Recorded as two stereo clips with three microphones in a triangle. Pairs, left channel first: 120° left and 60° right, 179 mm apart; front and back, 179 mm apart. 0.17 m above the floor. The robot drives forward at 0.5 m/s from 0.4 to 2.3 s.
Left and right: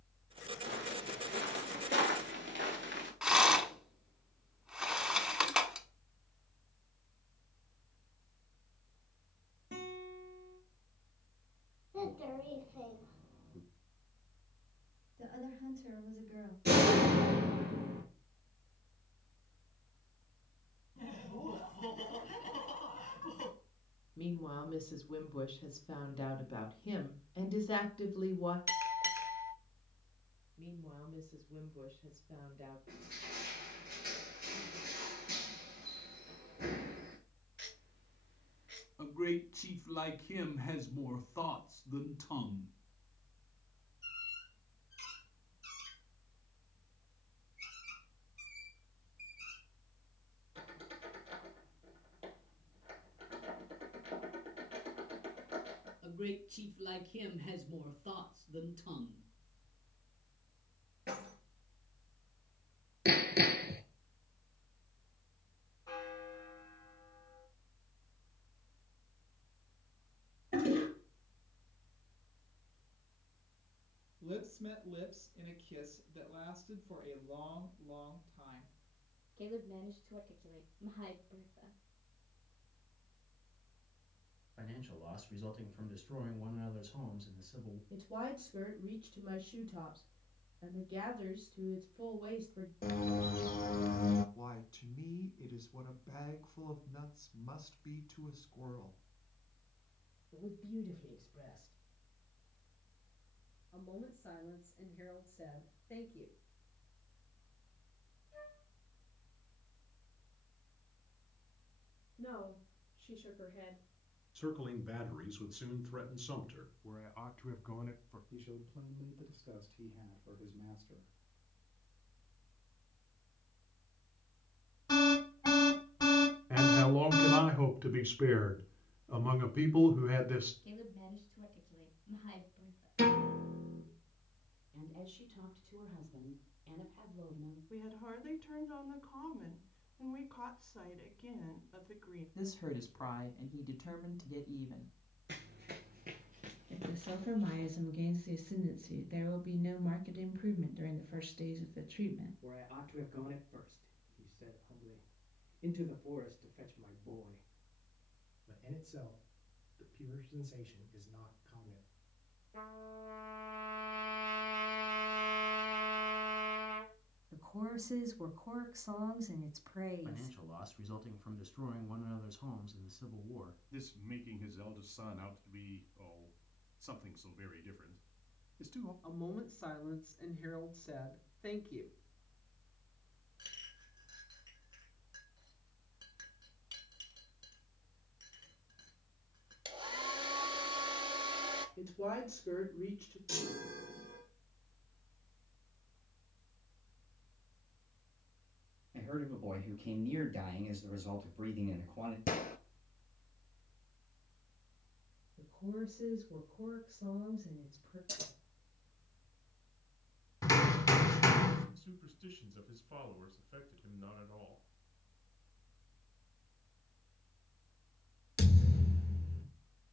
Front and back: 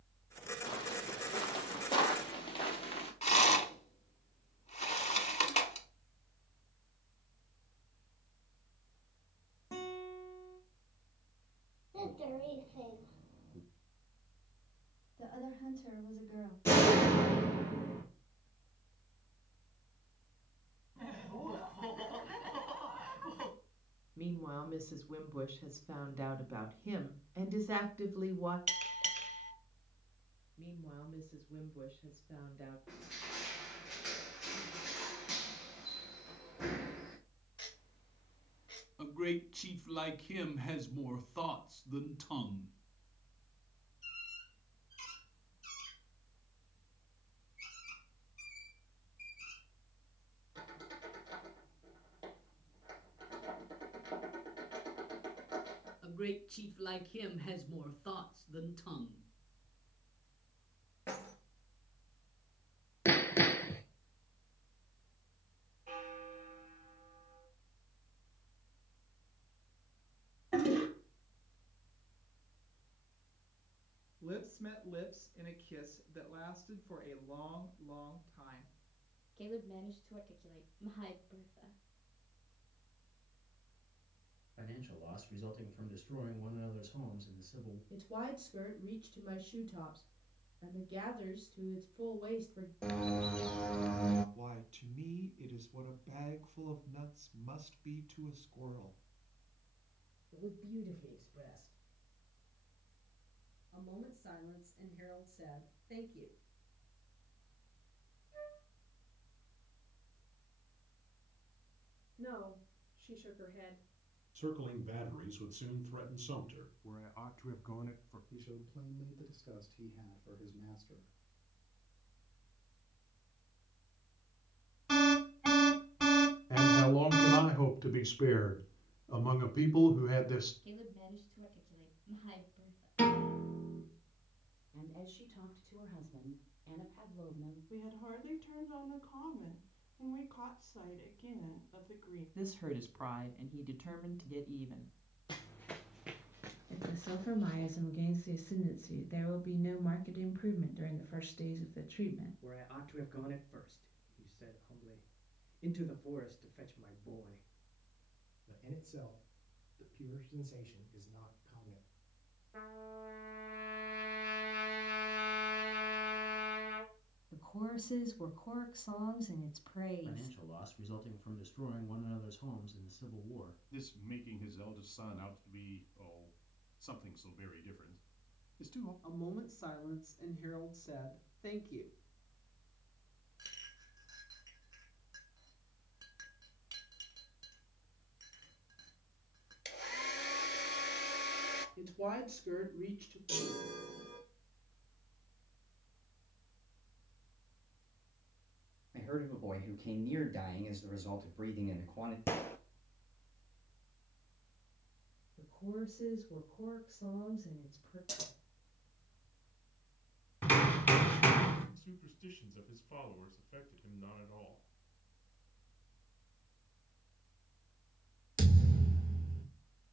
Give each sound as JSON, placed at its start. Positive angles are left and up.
{"t": 0.7, "sound": "footsteps", "azimuth_deg": -65, "distance_m": 3.0}
{"t": 3.2, "sound": "a rattle", "azimuth_deg": 25, "distance_m": 0.9}
{"t": 9.7, "sound": "a guitar", "azimuth_deg": -75, "distance_m": 2.5}
{"t": 11.9, "sound": "a child speaking", "azimuth_deg": -135, "distance_m": 1.7}
{"t": 15.2, "sound": "a woman speaking", "azimuth_deg": -65, "distance_m": 4.0}
{"t": 16.6, "sound": "a door slam", "azimuth_deg": -75, "distance_m": 2.5}
{"t": 21.0, "sound": "laughter", "azimuth_deg": 100, "distance_m": 2.5}
{"t": 24.2, "sound": "a woman speaking", "azimuth_deg": 120, "distance_m": 1.6}
{"t": 28.7, "sound": "a bell", "azimuth_deg": -135, "distance_m": 0.6}
{"t": 30.6, "sound": "a woman speaking", "azimuth_deg": -100, "distance_m": 3.0}
{"t": 32.9, "sound": "crushing", "azimuth_deg": -90, "distance_m": 2.5}
{"t": 37.6, "sound": "ticking", "azimuth_deg": -65, "distance_m": 2.0}
{"t": 39.0, "sound": "a man speaking", "azimuth_deg": 90, "distance_m": 1.3}
{"t": 44.0, "sound": "a squeak", "azimuth_deg": -45, "distance_m": 3.5}
{"t": 50.5, "sound": "a squeak", "azimuth_deg": -115, "distance_m": 2.5}
{"t": 56.0, "sound": "a man speaking", "azimuth_deg": -85, "distance_m": 2.0}
{"t": 61.1, "sound": "keys jangling", "azimuth_deg": -75, "distance_m": 2.5}
{"t": 63.0, "sound": "hammering", "azimuth_deg": -75, "distance_m": 0.6}
{"t": 65.9, "sound": "a bell", "azimuth_deg": 180, "distance_m": 1.6}
{"t": 70.5, "sound": "a toilet flushing", "azimuth_deg": -90, "distance_m": 5.0}
{"t": 74.2, "sound": "a woman speaking", "azimuth_deg": -105, "distance_m": 2.0}
{"t": 79.4, "sound": "a woman speaking", "azimuth_deg": -95, "distance_m": 4.0}
{"t": 84.6, "sound": "a man speaking", "azimuth_deg": -145, "distance_m": 3.5}
{"t": 87.9, "sound": "a woman speaking", "azimuth_deg": -120, "distance_m": 3.0}
{"t": 92.8, "sound": "a bird", "azimuth_deg": 85, "distance_m": 0.6}
{"t": 94.3, "sound": "a woman speaking", "azimuth_deg": 175, "distance_m": 1.5}
{"t": 100.3, "sound": "a man speaking", "azimuth_deg": -155, "distance_m": 3.0}
{"t": 103.7, "sound": "a woman speaking", "azimuth_deg": -160, "distance_m": 2.5}
{"t": 108.3, "sound": "a flute", "azimuth_deg": -150, "distance_m": 3.0}
{"t": 112.2, "sound": "a woman speaking", "azimuth_deg": 170, "distance_m": 2.0}
{"t": 114.3, "sound": "a man speaking", "azimuth_deg": -145, "distance_m": 2.0}
{"t": 116.8, "sound": "a man speaking", "azimuth_deg": 45, "distance_m": 1.0}
{"t": 118.3, "sound": "a man speaking", "azimuth_deg": -115, "distance_m": 3.0}
{"t": 124.9, "sound": "an alarm", "azimuth_deg": 90, "distance_m": 1.8}
{"t": 126.5, "sound": "a man speaking", "azimuth_deg": 0, "distance_m": 1.5}
{"t": 130.6, "sound": "a woman speaking", "azimuth_deg": 145, "distance_m": 2.5}
{"t": 133.0, "sound": "a piano", "azimuth_deg": -80, "distance_m": 3.5}
{"t": 134.7, "sound": "a woman speaking", "azimuth_deg": -105, "distance_m": 4.0}
{"t": 137.7, "sound": "a woman speaking", "azimuth_deg": 35, "distance_m": 1.4}
{"t": 142.3, "sound": "a woman speaking", "azimuth_deg": 115, "distance_m": 1.2}
{"t": 145.3, "sound": "running footsteps", "azimuth_deg": -65, "distance_m": 0.7}
{"t": 146.7, "sound": "a woman speaking", "azimuth_deg": -75, "distance_m": 2.0}
{"t": 152.4, "sound": "a man speaking", "azimuth_deg": -90, "distance_m": 3.0}
{"t": 158.5, "sound": "a man speaking", "azimuth_deg": -145, "distance_m": 3.5}
{"t": 162.5, "sound": "a trumpet", "azimuth_deg": -95, "distance_m": 3.0}
{"t": 167.3, "sound": "a woman speaking", "azimuth_deg": -10, "distance_m": 1.1}
{"t": 170.1, "sound": "a man speaking", "azimuth_deg": 25, "distance_m": 1.5}
{"t": 173.7, "sound": "a man speaking", "azimuth_deg": -10, "distance_m": 1.0}
{"t": 179.0, "sound": "a woman speaking", "azimuth_deg": 45, "distance_m": 1.1}
{"t": 183.4, "sound": "a clink", "azimuth_deg": -115, "distance_m": 1.2}
{"t": 189.7, "sound": "a hair dryer", "azimuth_deg": 5, "distance_m": 0.6}
{"t": 191.8, "sound": "a woman speaking", "azimuth_deg": -165, "distance_m": 3.5}
{"t": 193.3, "sound": "a chime", "azimuth_deg": -130, "distance_m": 2.5}
{"t": 198.9, "sound": "a man speaking", "azimuth_deg": -110, "distance_m": 3.5}
{"t": 202.3, "sound": "a gunshot", "azimuth_deg": 75, "distance_m": 0.5}
{"t": 205.4, "sound": "a woman speaking", "azimuth_deg": -45, "distance_m": 2.5}
{"t": 208.1, "sound": "scissors", "azimuth_deg": -90, "distance_m": 4.0}
{"t": 210.4, "sound": "hammering", "azimuth_deg": 70, "distance_m": 1.4}
{"t": 211.8, "sound": "a man speaking", "azimuth_deg": -20, "distance_m": 1.7}
{"t": 218.4, "sound": "a thud", "azimuth_deg": 145, "distance_m": 1.7}